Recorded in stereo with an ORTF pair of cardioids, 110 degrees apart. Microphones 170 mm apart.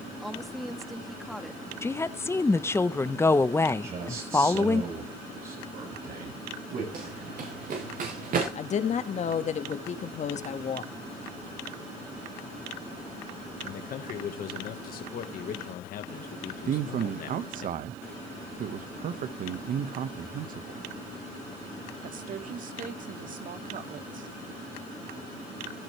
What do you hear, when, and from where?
0.2 s a woman speaking: straight ahead, 2 m
1.8 s a woman speaking: 15° left, 0.9 m
3.8 s a man speaking: 60° right, 8 m
6.9 s running footsteps: 60° right, 5.5 m
8.6 s a woman speaking: 40° left, 1.8 m
13.6 s a man speaking: 60° left, 1.6 m
16.7 s a man speaking: 55° right, 1.5 m
22.0 s a woman speaking: 55° right, 2.5 m